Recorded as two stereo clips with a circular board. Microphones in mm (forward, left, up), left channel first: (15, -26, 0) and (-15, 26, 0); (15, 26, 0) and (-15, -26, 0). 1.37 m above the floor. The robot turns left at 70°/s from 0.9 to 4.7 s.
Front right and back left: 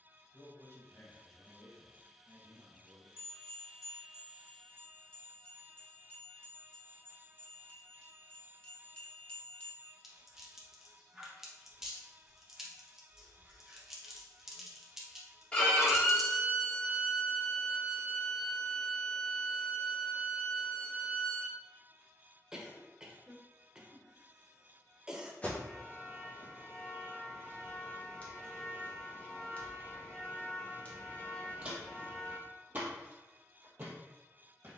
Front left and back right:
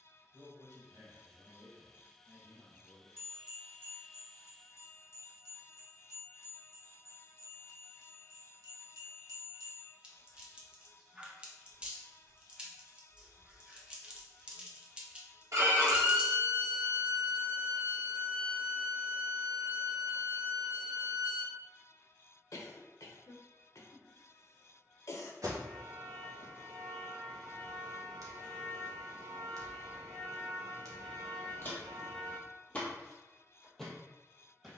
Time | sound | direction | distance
0.3 | a man speaking | 110° right | 1.6 m
3.2 | a bell | 20° right | 1.1 m
10.0 | a rattle | 165° right | 0.8 m
15.5 | a violin | 125° right | 0.9 m
22.5 | a cough | 45° left | 0.8 m
25.4 | an alarm | 120° right | 1.0 m
31.6 | footsteps | 70° left | 1.6 m